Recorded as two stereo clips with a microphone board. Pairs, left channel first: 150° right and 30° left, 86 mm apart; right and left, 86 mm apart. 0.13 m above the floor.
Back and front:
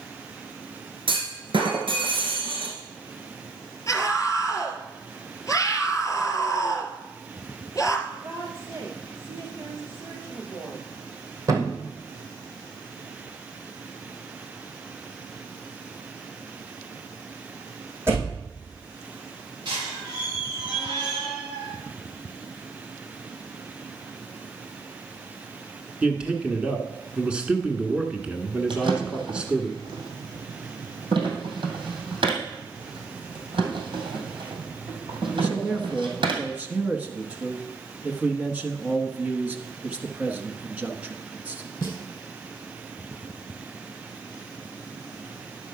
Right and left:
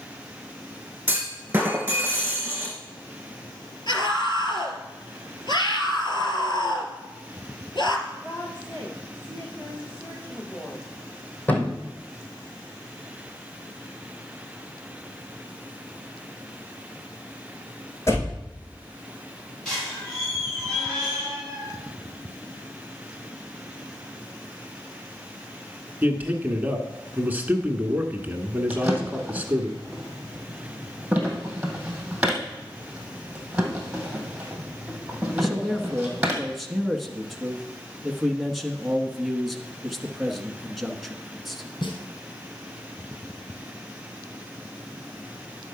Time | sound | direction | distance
1.1 | a clunk | 20° left | 2.5 m
3.9 | a scream | 105° right | 3 m
8.1 | a woman speaking | 20° right | 5.5 m
11.5 | a thud | 20° right | 2 m
18.1 | a door slam | 30° right | 4.5 m
19.6 | a squeak | 5° right | 6.5 m
26.0 | a man speaking | 85° left | 1.1 m
28.7 | a drawer | 15° left | 2.5 m
35.3 | a man speaking | straight ahead | 1.0 m
41.8 | a snare drum | 95° right | 2.5 m